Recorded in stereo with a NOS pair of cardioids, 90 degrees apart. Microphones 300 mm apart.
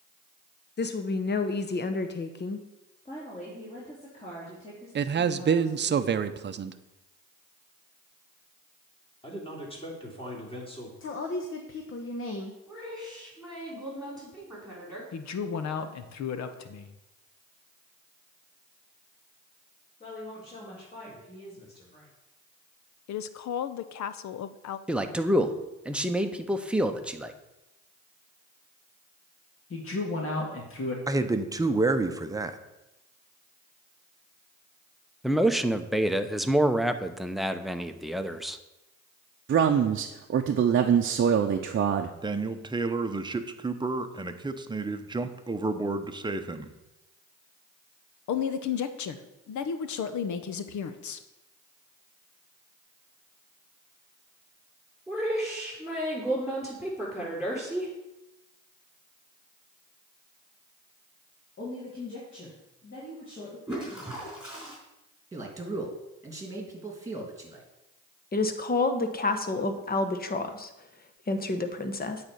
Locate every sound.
0.8 s a woman speaking: 35° left, 0.8 m
3.0 s a woman speaking: 20° left, 3 m
5.0 s a man speaking: 35° right, 0.7 m
9.2 s a man speaking: 20° left, 3.5 m
11.0 s a woman speaking: 45° left, 1.0 m
12.7 s a woman speaking: straight ahead, 5 m
15.1 s a man speaking: 60° left, 1.1 m
20.0 s a woman speaking: 30° left, 4.5 m
23.1 s a woman speaking: 65° left, 0.7 m
24.9 s a man speaking: 5° right, 0.9 m
29.7 s a man speaking: 45° left, 1.9 m
31.1 s a man speaking: 10° right, 0.8 m
35.2 s a man speaking: straight ahead, 0.7 m
39.5 s a man speaking: 40° right, 0.7 m
42.2 s a man speaking: 15° right, 0.8 m
48.3 s a woman speaking: 70° left, 0.9 m
55.1 s a woman speaking: straight ahead, 5.5 m
61.6 s a woman speaking: 40° left, 3.5 m
63.7 s a toilet flushing: 5° right, 4 m
65.3 s a man speaking: 10° right, 3 m
68.3 s a woman speaking: 30° left, 1.1 m